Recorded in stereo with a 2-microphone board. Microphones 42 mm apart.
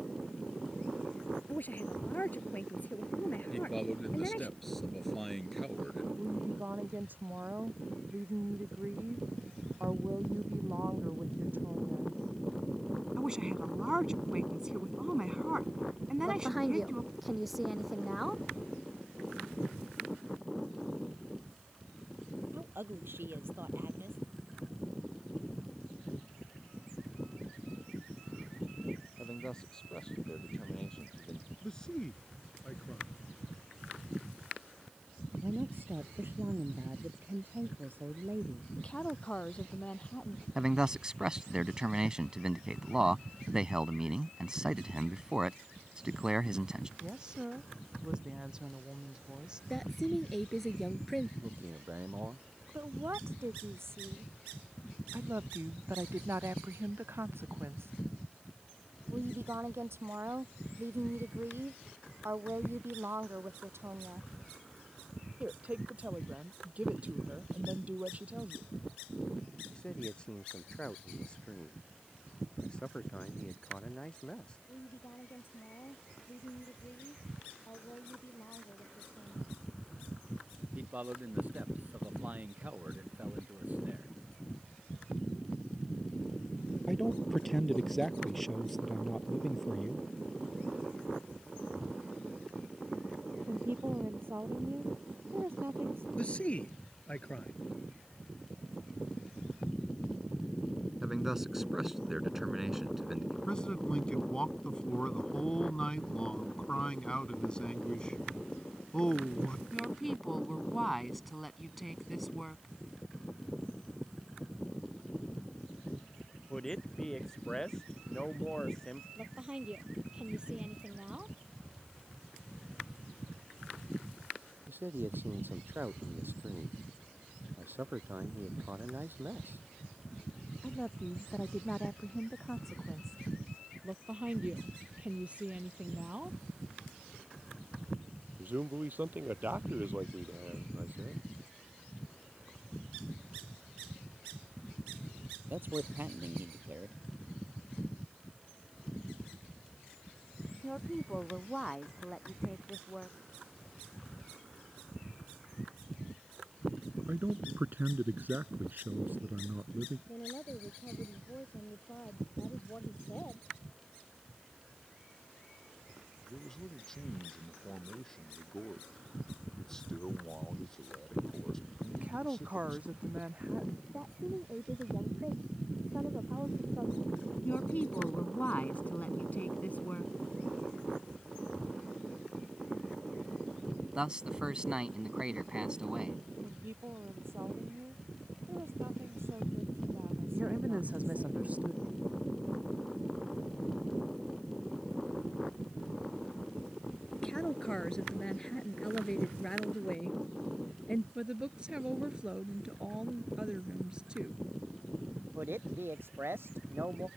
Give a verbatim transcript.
I wish I had a large acquaintance here with whom I heart. He followed in and the steps of a flying coward. Will you be gone again tomorrow, leaving me to grieve? Or will you be longer with your torments? I wish I had a large acquaintance here with all my heart. And then Look I should behind you. you a... Can you see anything now? How ugly she is, thought Agnes. Having thus expressed their determination to the sea, I cried. Why not start for Schlangenbad with cantankerous old ladies? Cattle cars of the Manhattan. Having thus expressed their determination to vindicate the law, they held a meeting and cited him before it to declare his intention. Yes, sir, was the answer in a woman's voice. That seeming ape is a young prince. Looking at Barrymore. But what did you see? I loved you, but I did not apprehend the consequence. Will you be gone again tomorrow, leaving me to grieve? Or will you be longer with Latonia? Here, take the telegram, give it to her, and then do what she tells you. He said he had seen some trout in the stream. At supper time, he had caught a nice mess. Will you be gone again tomorrow, leaving me to grieve? Or will you be longer with Latonia? He followed in the steps of a flying coward and fell into a snare. I don't pretend it exactly shows that I'm not living for you. When people are insulting you, there is nothing... The sea, I cried. Having thus expressed their determination to vindicate... President Lincoln walked the floor the whole night long, crying out in his anguish, "Oh, what..." Your people were wise to let you take this work. Would it be expressed no more simply? Look behind you. Can you see anything now? He said he had seen some trout in the stream. By supper time, he had caught a nice mess. I loved you, but I did not apprehend the consequence. Look behind you. Can you see anything now? Presumably something a doctor is likely to have, I said. That's worth patenting, he declared. Your people were wise to let you take this work. I don't pretend it exactly shows that I'm not living. Then another recovered his voice and replied, "That is what he said." There was little change in the formation of the gorge. It still wound its erratic course between cattle cars of the Manhattan. That seeming ape is a young prince, son of a powerful sultan. Your people were wise to let you take this work. Thus the first night in the crater passed away. When people are insulting you, there is nothing so good for them as... Your Eminence has misunderstood me. Cattle cars of the Manhattan elevated rattled away, and for the books have overflowed into all other rooms too. Would it be expressed no more?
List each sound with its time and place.
1.5 s a woman speaking: 45° left (ahead or behind)
3.5 s a man speaking: 10° left (ahead or behind)
6.2 s a woman speaking: 45° right (ahead or behind)
13.2 s a woman speaking: 15° right (ahead or behind)
16.2 s a woman speaking: 5° right (ahead or behind)
22.5 s a woman speaking: 65° right (ahead or behind)
29.2 s a man speaking: 15° left (ahead or behind)
31.6 s a man speaking: 15° left (ahead or behind)
35.4 s a woman speaking: 60° right (ahead or behind)
38.8 s a woman speaking: 25° left (ahead or behind)
40.5 s a man speaking: 20° right (ahead or behind)
47.0 s a woman speaking: 20° right (ahead or behind)
49.7 s a woman speaking: 5° left (ahead or behind)
51.4 s a man speaking: 50° right (ahead or behind)
52.7 s a woman speaking: 75° right (ahead or behind)
55.1 s a woman speaking: 70° right (ahead or behind)
59.1 s a woman speaking: 75° right (ahead or behind)
65.4 s a woman speaking: 35° right (ahead or behind)
69.7 s a man speaking: 20° left (ahead or behind)
74.7 s a woman speaking: 70° left (ahead or behind)
80.7 s a man speaking: 40° right (ahead or behind)
86.9 s a man speaking: 5° left (ahead or behind)
93.5 s a woman speaking: 65° right (ahead or behind)
96.2 s a man speaking: 30° left (ahead or behind)
101.0 s a man speaking: 5° right (ahead or behind)
103.5 s a man speaking: 20° left (ahead or behind)
109.7 s a woman speaking: centre (ahead or behind)
116.5 s a man speaking: 10° left (ahead or behind)
119.2 s a woman speaking: 20° right (ahead or behind)
124.7 s a man speaking: 55° right (ahead or behind)
130.6 s a woman speaking: 10° left (ahead or behind)
133.8 s a woman speaking: 30° right (ahead or behind)
138.4 s a man speaking: 45° right (ahead or behind)
145.5 s a man speaking: 50° right (ahead or behind)
150.6 s a woman speaking: 5° left (ahead or behind)
157.1 s a man speaking: 50° right (ahead or behind)
160.1 s a woman speaking: 40° left (ahead or behind)
166.2 s a man speaking: 15° left (ahead or behind)
171.9 s a woman speaking: 35° right (ahead or behind)
173.9 s a woman speaking: 30° right (ahead or behind)
177.4 s a woman speaking: 40° left (ahead or behind)
183.9 s a man speaking: 25° right (ahead or behind)
186.4 s a woman speaking: 75° right (ahead or behind)
190.3 s a woman speaking: 35° right (ahead or behind)
197.2 s a woman speaking: 15° left (ahead or behind)
201.2 s a woman speaking: 20° right (ahead or behind)
205.3 s a man speaking: 65° right (ahead or behind)